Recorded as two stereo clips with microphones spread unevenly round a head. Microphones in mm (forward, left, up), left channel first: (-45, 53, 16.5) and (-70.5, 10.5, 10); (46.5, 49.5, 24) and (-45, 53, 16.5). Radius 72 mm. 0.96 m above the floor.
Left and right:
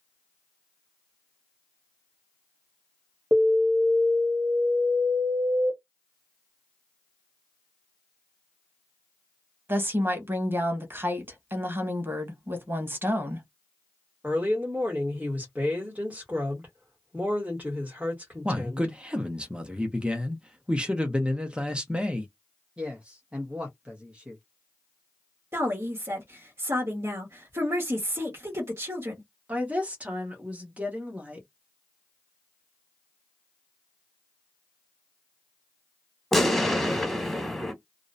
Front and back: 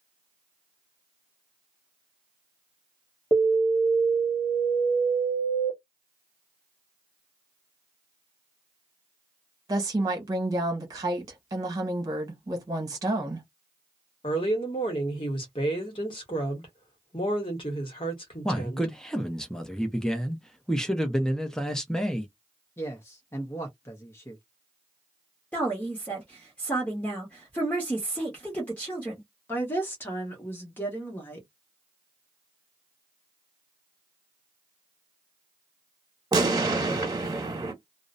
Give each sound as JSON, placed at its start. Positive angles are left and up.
{"t": 3.3, "sound": "an alarm", "azimuth_deg": -55, "distance_m": 0.7}
{"t": 9.7, "sound": "a woman speaking", "azimuth_deg": -140, "distance_m": 1.1}
{"t": 14.2, "sound": "a woman speaking", "azimuth_deg": -50, "distance_m": 0.9}
{"t": 18.4, "sound": "a man speaking", "azimuth_deg": -90, "distance_m": 0.6}
{"t": 22.8, "sound": "a man speaking", "azimuth_deg": -65, "distance_m": 0.5}
{"t": 25.5, "sound": "a woman speaking", "azimuth_deg": -80, "distance_m": 0.8}
{"t": 29.5, "sound": "a woman speaking", "azimuth_deg": -70, "distance_m": 0.9}
{"t": 36.3, "sound": "an explosion", "azimuth_deg": 135, "distance_m": 1.0}